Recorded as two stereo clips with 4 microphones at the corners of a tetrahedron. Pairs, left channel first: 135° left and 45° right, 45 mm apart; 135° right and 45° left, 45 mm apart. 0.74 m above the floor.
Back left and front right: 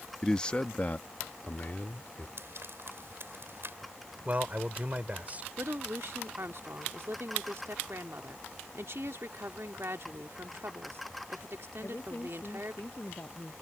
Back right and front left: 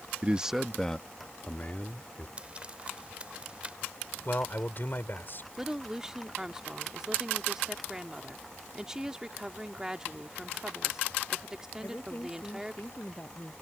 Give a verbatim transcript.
It is said that a man... Well, I will do my best. Little Lucien Armstrong is living with his step-grandmother, and she is recovering gradually from troubles that have extended over the entire...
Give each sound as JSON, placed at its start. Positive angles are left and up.
{"t": 0.2, "sound": "a man speaking", "azimuth_deg": 65}
{"t": 2.4, "sound": "frying", "azimuth_deg": -20}
{"t": 4.2, "sound": "a man speaking", "azimuth_deg": -95}
{"t": 5.6, "sound": "a woman speaking", "azimuth_deg": -30}
{"t": 11.8, "sound": "a woman speaking", "azimuth_deg": 180}